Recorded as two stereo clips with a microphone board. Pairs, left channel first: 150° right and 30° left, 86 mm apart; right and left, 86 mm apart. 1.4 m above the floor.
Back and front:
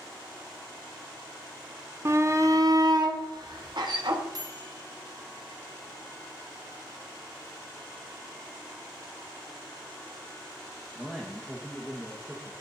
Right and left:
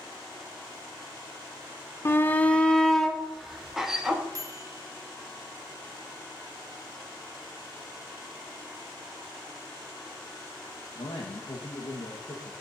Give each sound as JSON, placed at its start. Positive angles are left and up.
{"t": 2.0, "sound": "a shout", "azimuth_deg": -30, "distance_m": 0.7}
{"t": 4.3, "sound": "a microwave", "azimuth_deg": 55, "distance_m": 0.8}
{"t": 10.9, "sound": "a man speaking", "azimuth_deg": -55, "distance_m": 1.6}